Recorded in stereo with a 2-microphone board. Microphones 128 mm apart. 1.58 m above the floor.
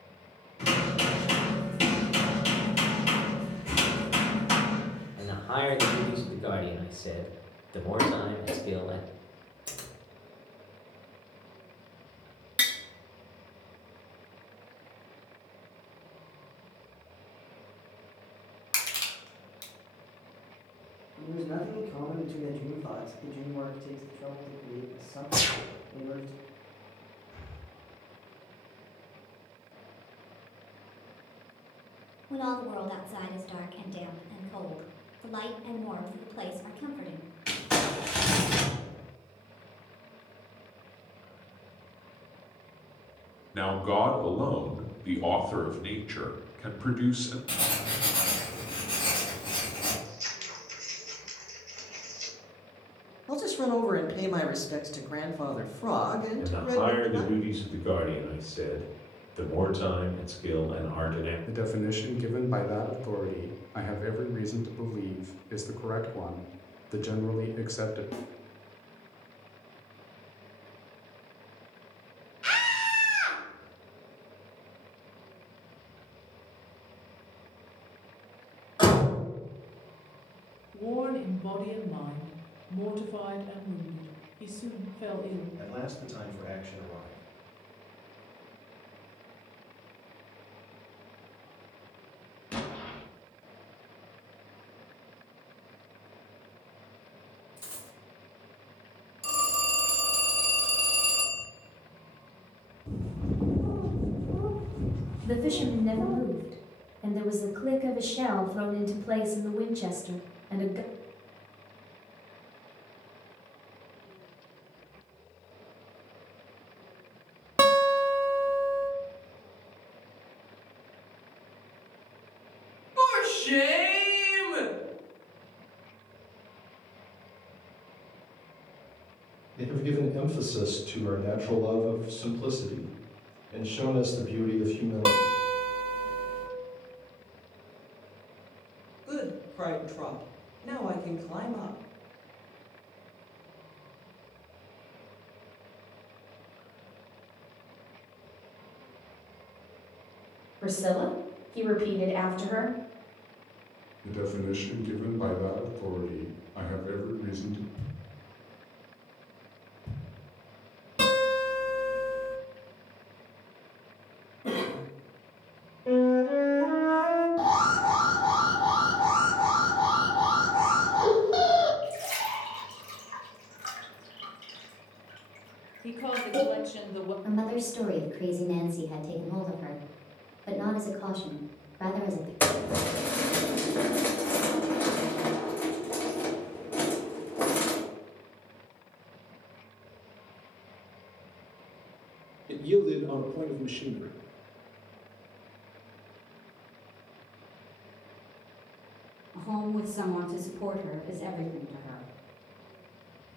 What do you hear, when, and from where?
0.6 s hammering: 60° left (ahead or behind), 1.4 m
5.2 s a man speaking: 40° left (ahead or behind), 0.7 m
8.0 s a pop: 75° left (ahead or behind), 0.8 m
9.7 s a finger snap: 35° right (ahead or behind), 1.0 m
12.6 s tapping: 10° right (ahead or behind), 0.5 m
18.7 s crushing: 30° left (ahead or behind), 0.8 m
21.2 s a man speaking: 30° left (ahead or behind), 0.7 m
25.3 s a gunshot: 10° left (ahead or behind), 1.4 m
27.3 s breathing: 30° left (ahead or behind), 0.9 m
32.3 s a woman speaking: 45° left (ahead or behind), 0.7 m
37.5 s crumpling: 5° left (ahead or behind), 0.9 m
43.5 s a man speaking: 5° left (ahead or behind), 0.8 m
47.5 s writing: 40° left (ahead or behind), 0.9 m
50.0 s scissors: 75° right (ahead or behind), 0.7 m
53.3 s a man speaking: 25° left (ahead or behind), 0.5 m
56.4 s a man speaking: 60° left (ahead or behind), 1.0 m
61.5 s a man speaking: 25° left (ahead or behind), 0.5 m
68.1 s a snare drum: 55° left (ahead or behind), 0.5 m
72.4 s a scream: 5° left (ahead or behind), 0.8 m
78.8 s a door slam: 40° left (ahead or behind), 1.0 m
80.7 s a woman speaking: 85° left, 0.7 m
85.6 s a man speaking: 10° left (ahead or behind), 1.6 m
92.5 s an explosion: 10° left (ahead or behind), 0.7 m
97.6 s a dropped coin: 35° left (ahead or behind), 1.3 m
99.2 s a phone ringing: 55° right (ahead or behind), 0.8 m
102.9 s a bird: 45° left (ahead or behind), 1.1 m
105.2 s a woman speaking: 20° right (ahead or behind), 0.7 m
117.6 s a guitar: 20° right (ahead or behind), 0.5 m
123.0 s a shout: 20° left (ahead or behind), 1.5 m
129.6 s a man speaking: 10° right (ahead or behind), 1.9 m
135.1 s a guitar: 45° right (ahead or behind), 1.0 m
139.1 s a woman speaking: 30° left (ahead or behind), 1.2 m
150.6 s a woman speaking: 50° left (ahead or behind), 1.4 m
154.0 s a man speaking: 60° left (ahead or behind), 0.9 m
157.8 s a thud: 20° right (ahead or behind), 1.6 m
161.0 s a guitar: 65° right (ahead or behind), 1.7 m
164.4 s a cough: 65° left (ahead or behind), 1.1 m
165.9 s a flute: 20° left (ahead or behind), 1.1 m
167.4 s an alarm: 40° left (ahead or behind), 0.5 m
171.8 s a splash: 75° right (ahead or behind), 1.2 m
175.8 s a woman speaking: 65° left (ahead or behind), 0.5 m
177.2 s a woman speaking: 25° left (ahead or behind), 1.2 m
182.4 s keys jangling: 15° left (ahead or behind), 0.6 m
192.5 s a man speaking: 80° right, 0.6 m
199.3 s a woman speaking: 70° right (ahead or behind), 1.4 m